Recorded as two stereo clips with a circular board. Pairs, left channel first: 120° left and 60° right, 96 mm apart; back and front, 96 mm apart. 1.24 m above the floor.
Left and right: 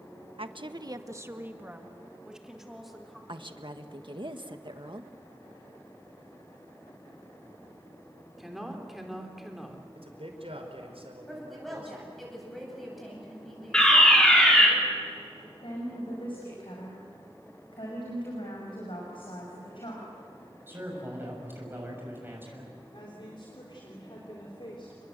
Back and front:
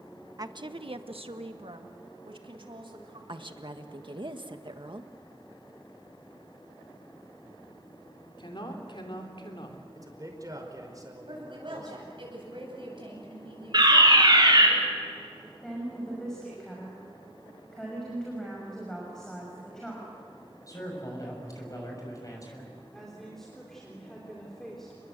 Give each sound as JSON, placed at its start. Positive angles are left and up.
{"t": 0.4, "sound": "a woman speaking", "azimuth_deg": -50, "distance_m": 1.1}
{"t": 3.3, "sound": "a woman speaking", "azimuth_deg": -30, "distance_m": 1.7}
{"t": 8.4, "sound": "a woman speaking", "azimuth_deg": -145, "distance_m": 4.0}
{"t": 9.9, "sound": "a man speaking", "azimuth_deg": -50, "distance_m": 5.0}
{"t": 11.3, "sound": "a woman speaking", "azimuth_deg": 30, "distance_m": 9.5}
{"t": 13.7, "sound": "a fire alarm", "azimuth_deg": 40, "distance_m": 5.0}
{"t": 15.6, "sound": "a woman speaking", "azimuth_deg": 95, "distance_m": 5.5}
{"t": 20.7, "sound": "a man speaking", "azimuth_deg": -125, "distance_m": 7.0}
{"t": 22.9, "sound": "a woman speaking", "azimuth_deg": 95, "distance_m": 4.0}